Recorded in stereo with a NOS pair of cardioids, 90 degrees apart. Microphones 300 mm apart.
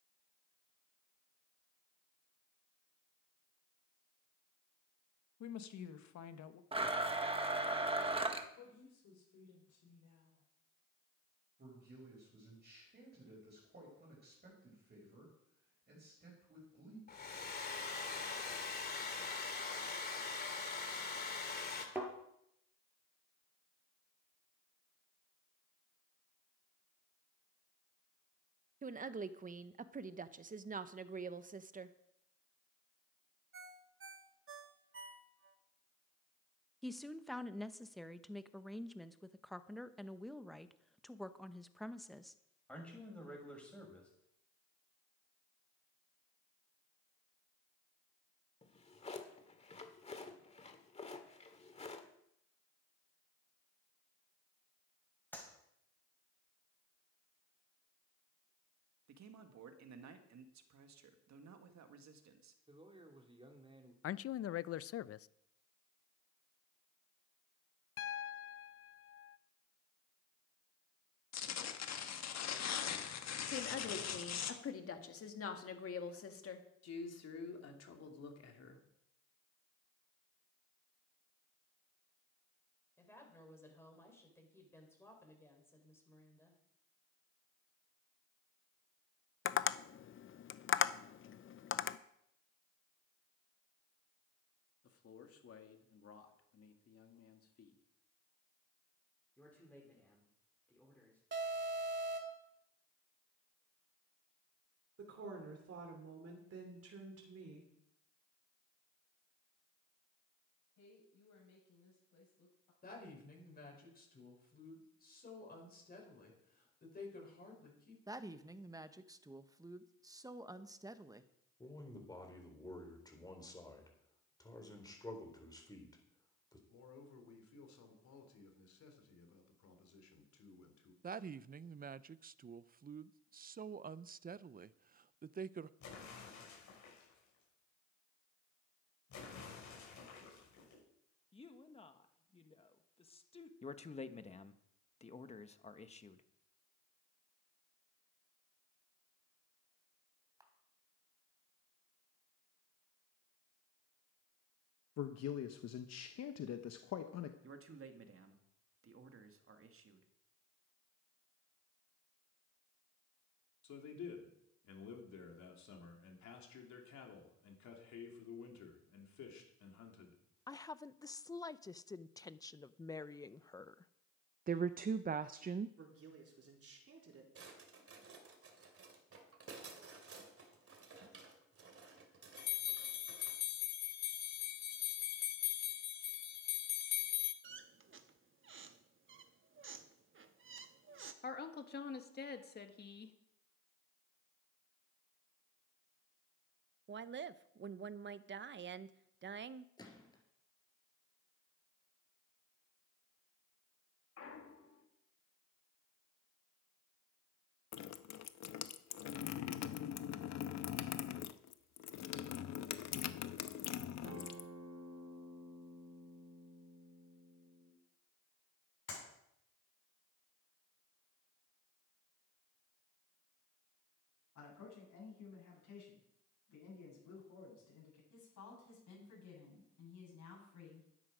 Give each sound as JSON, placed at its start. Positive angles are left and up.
{"t": 5.4, "sound": "a woman speaking", "azimuth_deg": 70, "distance_m": 1.4}
{"t": 6.7, "sound": "a blender", "azimuth_deg": -20, "distance_m": 1.5}
{"t": 8.6, "sound": "a woman speaking", "azimuth_deg": 65, "distance_m": 4.5}
{"t": 11.6, "sound": "a man speaking", "azimuth_deg": -35, "distance_m": 5.0}
{"t": 17.1, "sound": "a hair dryer", "azimuth_deg": 30, "distance_m": 2.5}
{"t": 21.9, "sound": "a thud", "azimuth_deg": -5, "distance_m": 4.5}
{"t": 28.8, "sound": "a woman speaking", "azimuth_deg": -30, "distance_m": 0.8}
{"t": 33.5, "sound": "a ringtone", "azimuth_deg": -45, "distance_m": 1.5}
{"t": 36.8, "sound": "a woman speaking", "azimuth_deg": 0, "distance_m": 0.9}
{"t": 42.7, "sound": "a man speaking", "azimuth_deg": 5, "distance_m": 6.0}
{"t": 48.6, "sound": "a drawer", "azimuth_deg": 20, "distance_m": 1.6}
{"t": 55.3, "sound": "a clap", "azimuth_deg": 5, "distance_m": 5.5}
{"t": 59.1, "sound": "a man speaking", "azimuth_deg": -65, "distance_m": 1.8}
{"t": 62.7, "sound": "a man speaking", "azimuth_deg": -20, "distance_m": 2.5}
{"t": 64.0, "sound": "a man speaking", "azimuth_deg": 50, "distance_m": 0.5}
{"t": 68.0, "sound": "a piano", "azimuth_deg": 45, "distance_m": 0.6}
{"t": 71.3, "sound": "tearing paper", "azimuth_deg": 60, "distance_m": 1.5}
{"t": 73.5, "sound": "a woman speaking", "azimuth_deg": 50, "distance_m": 2.0}
{"t": 76.8, "sound": "a man speaking", "azimuth_deg": 60, "distance_m": 2.5}
{"t": 83.0, "sound": "a woman speaking", "azimuth_deg": 10, "distance_m": 4.5}
{"t": 89.5, "sound": "tapping", "azimuth_deg": 45, "distance_m": 0.7}
{"t": 94.8, "sound": "a man speaking", "azimuth_deg": 50, "distance_m": 2.5}
{"t": 99.4, "sound": "a man speaking", "azimuth_deg": 5, "distance_m": 4.5}
{"t": 101.3, "sound": "an alarm", "azimuth_deg": -40, "distance_m": 2.5}
{"t": 105.0, "sound": "a woman speaking", "azimuth_deg": -50, "distance_m": 3.5}
{"t": 110.8, "sound": "a woman speaking", "azimuth_deg": 65, "distance_m": 8.5}
{"t": 112.8, "sound": "a woman speaking", "azimuth_deg": 30, "distance_m": 5.5}
{"t": 118.1, "sound": "a woman speaking", "azimuth_deg": -10, "distance_m": 1.0}
{"t": 121.6, "sound": "a man speaking", "azimuth_deg": 15, "distance_m": 4.0}
{"t": 126.7, "sound": "a man speaking", "azimuth_deg": 70, "distance_m": 3.5}
{"t": 131.0, "sound": "a woman speaking", "azimuth_deg": -30, "distance_m": 0.5}
{"t": 135.8, "sound": "an explosion", "azimuth_deg": 70, "distance_m": 6.0}
{"t": 141.3, "sound": "a woman speaking", "azimuth_deg": 20, "distance_m": 1.3}
{"t": 143.6, "sound": "a man speaking", "azimuth_deg": 20, "distance_m": 1.0}
{"t": 150.4, "sound": "a camera shutter", "azimuth_deg": -10, "distance_m": 3.0}
{"t": 155.0, "sound": "a man speaking", "azimuth_deg": 60, "distance_m": 1.0}
{"t": 157.4, "sound": "a man speaking", "azimuth_deg": -45, "distance_m": 1.7}
{"t": 163.6, "sound": "a man speaking", "azimuth_deg": 70, "distance_m": 3.5}
{"t": 170.5, "sound": "a woman speaking", "azimuth_deg": 10, "distance_m": 0.6}
{"t": 174.5, "sound": "a woman speaking", "azimuth_deg": -30, "distance_m": 0.5}
{"t": 175.8, "sound": "a man speaking", "azimuth_deg": -50, "distance_m": 4.0}
{"t": 177.3, "sound": "a drawer", "azimuth_deg": -50, "distance_m": 3.0}
{"t": 182.4, "sound": "a bell", "azimuth_deg": 65, "distance_m": 1.4}
{"t": 187.4, "sound": "a squeak", "azimuth_deg": -45, "distance_m": 1.2}
{"t": 191.2, "sound": "a woman speaking", "azimuth_deg": 35, "distance_m": 1.6}
{"t": 196.9, "sound": "a woman speaking", "azimuth_deg": -40, "distance_m": 0.7}
{"t": 199.8, "sound": "a gunshot", "azimuth_deg": 15, "distance_m": 4.0}
{"t": 204.2, "sound": "a clunk", "azimuth_deg": 50, "distance_m": 2.0}
{"t": 207.7, "sound": "dripping", "azimuth_deg": 65, "distance_m": 0.9}
{"t": 214.0, "sound": "a guitar", "azimuth_deg": -60, "distance_m": 2.5}
{"t": 218.9, "sound": "a clap", "azimuth_deg": 55, "distance_m": 8.5}
{"t": 224.3, "sound": "a man speaking", "azimuth_deg": 70, "distance_m": 8.0}
{"t": 228.1, "sound": "a woman speaking", "azimuth_deg": 70, "distance_m": 9.5}